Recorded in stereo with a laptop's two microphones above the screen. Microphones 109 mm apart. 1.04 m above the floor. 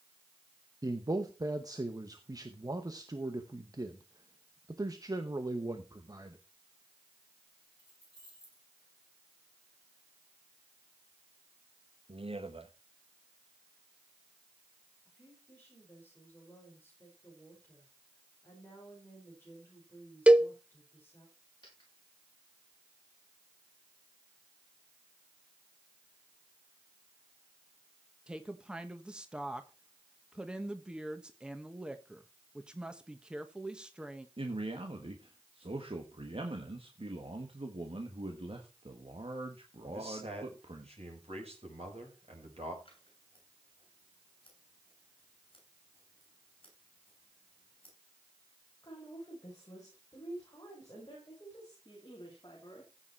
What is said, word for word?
Being both bad sailors, we should want a steward if we did, but there's generally one provided. Mierda. A few fishing vessels alone speck the water, and now and then the gentle breeze wafted the south. Take a pint of the stock, put in the beards and the liquor, which must be carefully strained. In reality, social preeminence belonged to the woman who had left the large, broad sad, footprint. She embraced the mother and the dog. Gone over this list three times, and there isn't a speak English by birth.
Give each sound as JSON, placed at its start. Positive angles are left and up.
{"t": 0.8, "sound": "a man speaking", "side_deg": -35, "distance_m": 0.9}
{"t": 7.8, "sound": "keys jangling", "side_deg": 40, "distance_m": 8.0}
{"t": 12.1, "sound": "a man speaking", "side_deg": -60, "distance_m": 1.2}
{"t": 15.1, "sound": "a woman speaking", "side_deg": 20, "distance_m": 4.5}
{"t": 20.3, "sound": "a cowbell", "side_deg": -10, "distance_m": 0.6}
{"t": 21.6, "sound": "a dropped coin", "side_deg": 40, "distance_m": 8.0}
{"t": 28.3, "sound": "a woman speaking", "side_deg": -10, "distance_m": 1.2}
{"t": 34.4, "sound": "a man speaking", "side_deg": -60, "distance_m": 1.5}
{"t": 39.9, "sound": "a man speaking", "side_deg": -70, "distance_m": 5.5}
{"t": 42.9, "sound": "scissors", "side_deg": 50, "distance_m": 7.5}
{"t": 48.8, "sound": "a woman speaking", "side_deg": 35, "distance_m": 5.0}
{"t": 51.9, "sound": "a man speaking", "side_deg": 40, "distance_m": 3.0}